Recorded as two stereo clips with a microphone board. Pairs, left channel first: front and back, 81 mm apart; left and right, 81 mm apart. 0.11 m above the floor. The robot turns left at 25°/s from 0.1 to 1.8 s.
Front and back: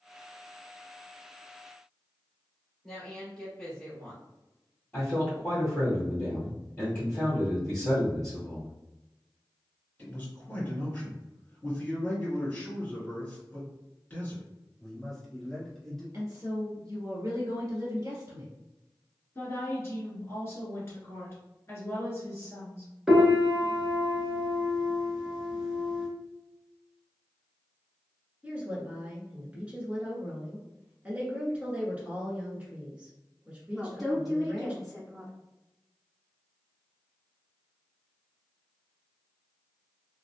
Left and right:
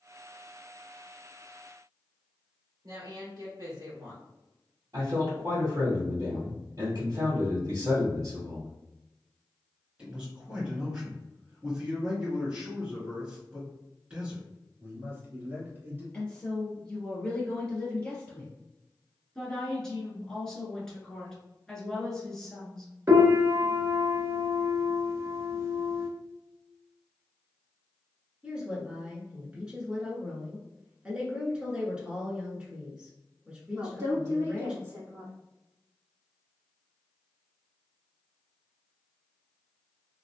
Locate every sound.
2.8 s a woman speaking: 80° right, 2.0 m
4.9 s a man speaking: 75° right, 1.9 m
10.0 s a man speaking: 35° right, 1.7 m
14.8 s a man speaking: 80° right, 1.6 m
16.1 s a woman speaking: 155° left, 1.3 m
19.4 s a woman speaking: 15° left, 1.4 m
23.1 s a piano: 105° right, 0.7 m
28.4 s a woman speaking: 145° right, 1.3 m
33.8 s a woman speaking: 90° right, 1.9 m